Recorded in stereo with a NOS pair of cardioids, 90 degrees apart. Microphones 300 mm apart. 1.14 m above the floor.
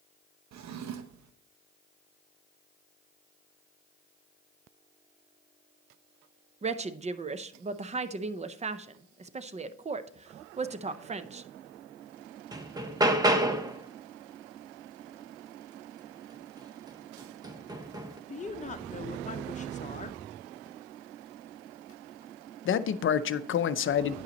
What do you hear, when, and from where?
0.5 s a drawer: 65° right, 0.7 m
6.6 s a woman speaking: 20° right, 0.6 m
12.5 s hammering: 15° right, 0.7 m
18.3 s a woman speaking: 25° left, 0.9 m
22.6 s a man speaking: 45° left, 0.6 m